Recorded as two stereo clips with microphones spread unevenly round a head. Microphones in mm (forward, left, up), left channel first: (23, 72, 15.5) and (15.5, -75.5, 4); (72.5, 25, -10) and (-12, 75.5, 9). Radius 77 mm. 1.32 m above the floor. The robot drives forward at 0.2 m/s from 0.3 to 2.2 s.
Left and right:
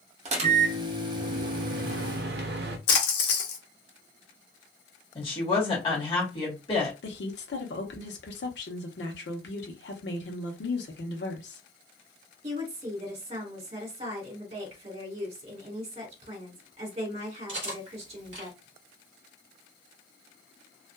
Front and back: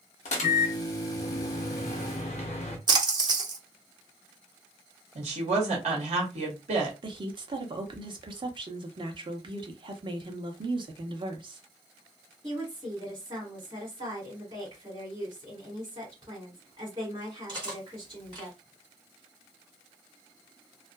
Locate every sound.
0.2 s a microwave: 45° right, 0.7 m; by 2.8 s 75° right, 0.5 m
2.9 s a splash: 105° left, 0.9 m
5.2 s a woman speaking: 145° left, 1.2 m
7.0 s a woman speaking: 110° left, 0.8 m
12.4 s a woman speaking: 145° right, 1.4 m
17.5 s cutlery clinking: 155° right, 1.6 m